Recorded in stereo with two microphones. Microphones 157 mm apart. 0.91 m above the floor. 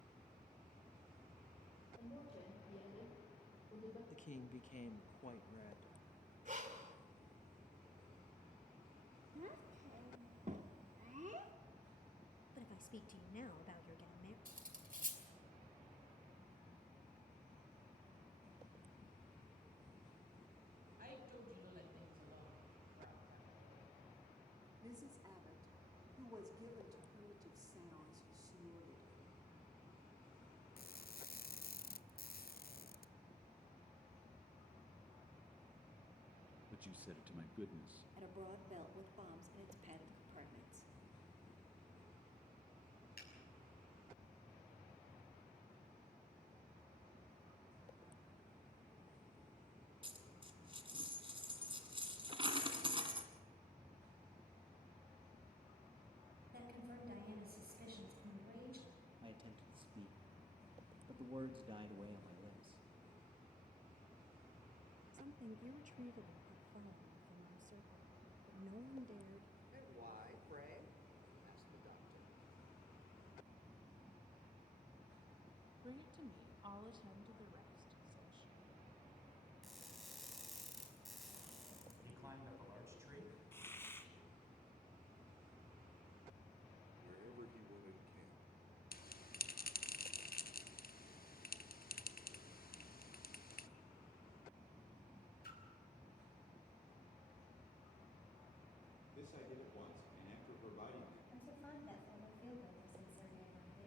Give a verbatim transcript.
The king became quite red. But if I speak to you now about your getting married... I told you to let things alone. Missus Abbott, who was given to primitive sounds, snorted. But you said it to my goodness. At a broad belt with bombs in its padded compartments. That confirmed Diana's suspicions and enraged. I attempted to speak, but the words died away on my lips. Something irretrievable had fallen from my circle, but no one dared. And why, pray? Asked the doctor. Bring it to me. I'll attend to the rest, said she. He climbed up a large tree. Wherever he wanted to camp. This I did at once, and after providing them. I'm so fond that fellow feel good, said Sergei Ivanovich.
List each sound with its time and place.
2.0 s a woman speaking: 30° left (ahead or behind), 4.5 m
4.1 s a woman speaking: 55° left (ahead or behind), 1.0 m
6.5 s breathing: 55° right (ahead or behind), 2 m
9.3 s a child speaking: 50° right (ahead or behind), 0.9 m
12.6 s a woman speaking: 55° left (ahead or behind), 1.4 m
14.4 s cutlery clinking: 60° right (ahead or behind), 2.5 m
21.0 s a woman speaking: 65° right (ahead or behind), 5.5 m
24.8 s a woman speaking: 25° right (ahead or behind), 2.5 m
30.8 s crushing: 75° left (ahead or behind), 0.5 m
36.7 s a man speaking: 10° right (ahead or behind), 0.6 m
38.2 s a woman speaking: 50° right (ahead or behind), 1.9 m
43.2 s a finger snap: 85° left, 6.5 m
50.0 s a dropped coin: 35° right (ahead or behind), 1.7 m
56.5 s a woman speaking: 80° right, 7 m
59.2 s a man speaking: 35° right (ahead or behind), 1.4 m
65.1 s a woman speaking: 55° right (ahead or behind), 0.9 m
69.7 s a man speaking: 70° right (ahead or behind), 2 m
75.8 s a woman speaking: 30° right (ahead or behind), 1.3 m
79.6 s crushing: centre (ahead or behind), 4.5 m
82.0 s a man speaking: 15° right (ahead or behind), 5.5 m
83.5 s a hiss: 15° left (ahead or behind), 1.5 m
87.0 s a man speaking: 80° right, 1.9 m
88.9 s a bell: 70° left (ahead or behind), 0.8 m
95.4 s a splash: 85° left, 4.5 m
99.2 s a man speaking: 55° left (ahead or behind), 3 m
101.3 s a woman speaking: 10° left (ahead or behind), 6.5 m